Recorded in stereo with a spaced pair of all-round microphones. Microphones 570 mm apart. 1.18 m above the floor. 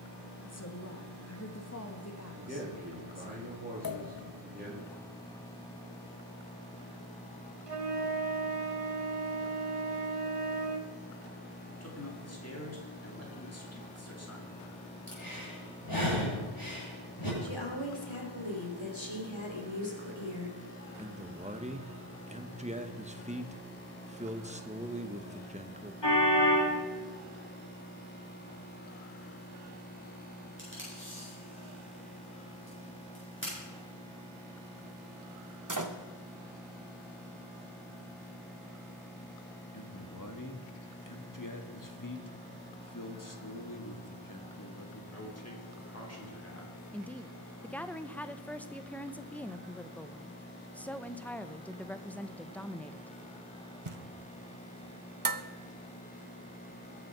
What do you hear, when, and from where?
0.4 s a woman speaking: 25° left (ahead or behind), 1.8 m
2.4 s a man speaking: 15° right (ahead or behind), 3 m
3.8 s a pop: 40° left (ahead or behind), 0.6 m
7.7 s a flute: 70° right (ahead or behind), 1.1 m
11.7 s a man speaking: 25° left (ahead or behind), 3 m
15.1 s breathing: 35° left (ahead or behind), 7.5 m
17.4 s a woman speaking: 50° left (ahead or behind), 3 m
21.0 s a man speaking: 10° right (ahead or behind), 1.1 m
26.0 s a car horn: 45° left (ahead or behind), 6 m
30.6 s tape being pulled: 20° left (ahead or behind), 7 m
35.7 s a door slam: 35° right (ahead or behind), 1.1 m
39.7 s a man speaking: 35° left (ahead or behind), 1.7 m
45.1 s a man speaking: 25° left (ahead or behind), 3 m
46.9 s a woman speaking: 5° left (ahead or behind), 0.7 m
53.9 s knocking: 55° right (ahead or behind), 1.0 m
55.2 s dishes clattering: 35° right (ahead or behind), 0.7 m